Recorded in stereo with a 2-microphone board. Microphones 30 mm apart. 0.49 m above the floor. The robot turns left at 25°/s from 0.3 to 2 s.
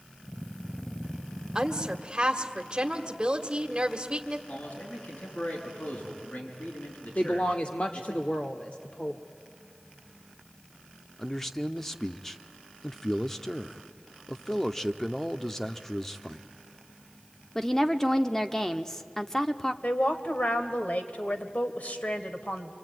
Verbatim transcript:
Unsurpassed for general debility, nervous weakness. Almost every contemporary proposal to bring freedom into the They church belong as much to the world as the Pope. Understand the speech and feel a stir of fellowship in all disastrous fight. But he never joined in their games and sat apart. They walked around the lake to where the boat was stranded upon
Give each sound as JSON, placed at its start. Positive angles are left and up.
{"t": 1.6, "sound": "a woman speaking", "side_deg": -15, "distance_m": 1.5}
{"t": 4.5, "sound": "a man speaking", "side_deg": 65, "distance_m": 6.0}
{"t": 7.2, "sound": "a woman speaking", "side_deg": 40, "distance_m": 1.0}
{"t": 11.2, "sound": "a man speaking", "side_deg": 10, "distance_m": 0.8}
{"t": 17.6, "sound": "a woman speaking", "side_deg": 15, "distance_m": 0.9}
{"t": 19.8, "sound": "a woman speaking", "side_deg": 55, "distance_m": 2.0}